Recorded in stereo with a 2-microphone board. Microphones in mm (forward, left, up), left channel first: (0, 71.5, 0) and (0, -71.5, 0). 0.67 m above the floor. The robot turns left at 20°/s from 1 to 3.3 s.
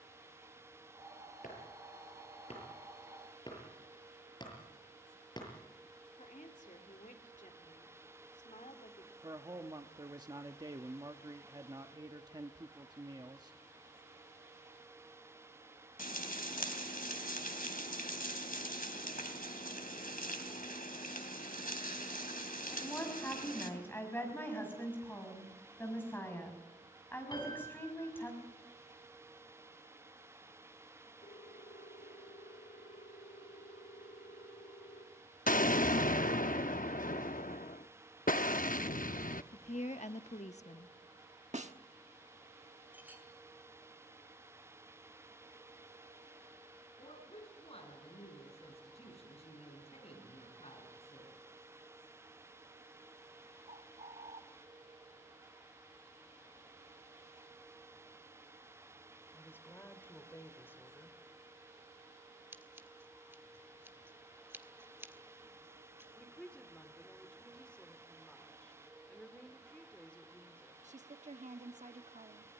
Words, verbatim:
For answer, he winked gently, smiled like a... For a whole month there was not a day when Marguerite had not eight or ten people to meals. One happy night I read my husband's poem, The Messiah. I was extremely touched. The pier and the policeman. Or which one of the numerous institutions you maintain in your private facility? I was glad to obey this order. We quitted London on the twenty-seventh of March and remained three days at Windsor. She slipped her hand inside her collar.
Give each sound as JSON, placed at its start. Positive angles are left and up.
{"t": 1.4, "sound": "chopping", "side_deg": 65, "distance_m": 7.5}
{"t": 6.2, "sound": "a woman speaking", "side_deg": 60, "distance_m": 2.5}
{"t": 9.2, "sound": "a man speaking", "side_deg": -30, "distance_m": 0.9}
{"t": 16.0, "sound": "frying", "side_deg": 80, "distance_m": 3.0}
{"t": 22.7, "sound": "a woman speaking", "side_deg": 15, "distance_m": 6.0}
{"t": 27.3, "sound": "a piano", "side_deg": 30, "distance_m": 6.5}
{"t": 31.2, "sound": "a ringtone", "side_deg": 85, "distance_m": 5.5}
{"t": 35.5, "sound": "an explosion", "side_deg": 70, "distance_m": 0.6}
{"t": 39.5, "sound": "a woman speaking", "side_deg": 50, "distance_m": 0.9}
{"t": 41.5, "sound": "a snare drum", "side_deg": -55, "distance_m": 1.1}
{"t": 42.9, "sound": "a clink", "side_deg": -10, "distance_m": 3.0}
{"t": 47.0, "sound": "a woman speaking", "side_deg": 45, "distance_m": 7.0}
{"t": 53.7, "sound": "a bird", "side_deg": -55, "distance_m": 1.6}
{"t": 59.3, "sound": "a woman speaking", "side_deg": 15, "distance_m": 2.5}
{"t": 62.5, "sound": "scissors", "side_deg": -15, "distance_m": 1.6}
{"t": 66.2, "sound": "a woman speaking", "side_deg": 5, "distance_m": 1.7}
{"t": 70.8, "sound": "a woman speaking", "side_deg": -55, "distance_m": 0.9}